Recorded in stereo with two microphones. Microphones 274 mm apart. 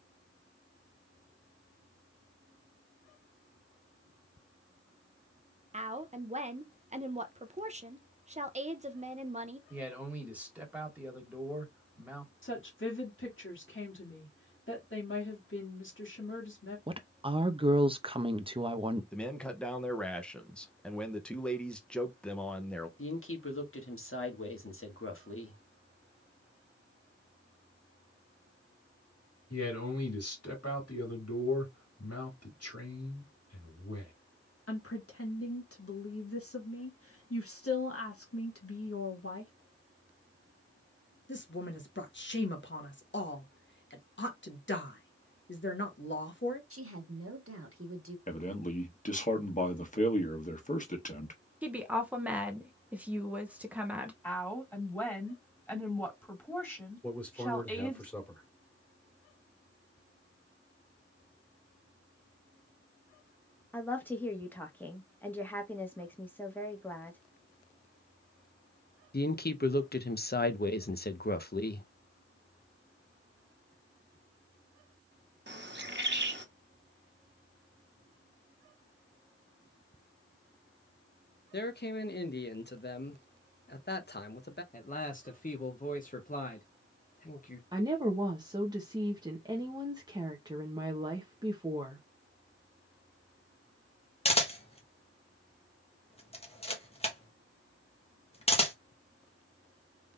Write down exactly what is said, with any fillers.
How and when and in what proportion shall aids of men and money? He had only to step out the other door, mouth. Such vivid pictures came to me that they might have been Mister Shimerda's method. What are girls coming to, I wonder? The men cut down their rations, and when the two ladies joked them on their... The innkeeper looked at him sideways and said gruffly, he had only to step out the other door, mount the train, and away. And pretending to believe this of me, you still ask me to be your wife? This woman has brought shame upon us all, and ought to die. Is there not law for it? She had no doubt he would do. Evidently disheartened by the failure of their first attempt. He'd be awful mad if you was to come out. How and when and in what proportion? What was Farmer to have for supper? I love to hear you talking, and your happiness makes me so very glad. The innkeeper looked at him sideways and said gruffly, there came an Indian to them at that time with a bat. At last a feeble voice replied, thank you. I never was so deceived in anyone's character in my life before.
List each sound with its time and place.
5.7 s a woman speaking: 25° right (ahead or behind), 0.7 m
9.7 s a man speaking: 5° right (ahead or behind), 1.9 m
12.4 s a woman speaking: 50° left (ahead or behind), 1.6 m
16.9 s a woman speaking: 20° right (ahead or behind), 0.7 m
19.1 s a man speaking: 5° left (ahead or behind), 0.7 m
23.0 s a woman speaking: 55° left (ahead or behind), 1.4 m
29.5 s a man speaking: 70° left (ahead or behind), 2.5 m
34.7 s a woman speaking: 60° left (ahead or behind), 1.4 m
41.3 s a woman speaking: 45° left (ahead or behind), 1.2 m
46.7 s a woman speaking: 55° right (ahead or behind), 1.6 m
48.3 s a man speaking: 30° left (ahead or behind), 1.2 m
51.6 s a woman speaking: 5° right (ahead or behind), 0.7 m
54.2 s a woman speaking: 10° left (ahead or behind), 2.5 m
57.0 s a man speaking: 5° left (ahead or behind), 2 m
63.7 s a woman speaking: 5° left (ahead or behind), 1.2 m
69.1 s a woman speaking: 40° left (ahead or behind), 0.6 m
75.5 s a bird: 40° right (ahead or behind), 0.9 m
81.5 s a man speaking: 40° left (ahead or behind), 0.8 m
84.7 s a man speaking: 30° left (ahead or behind), 0.7 m
87.7 s a woman speaking: 15° right (ahead or behind), 0.9 m
94.2 s a camera shutter: 25° left (ahead or behind), 1.2 m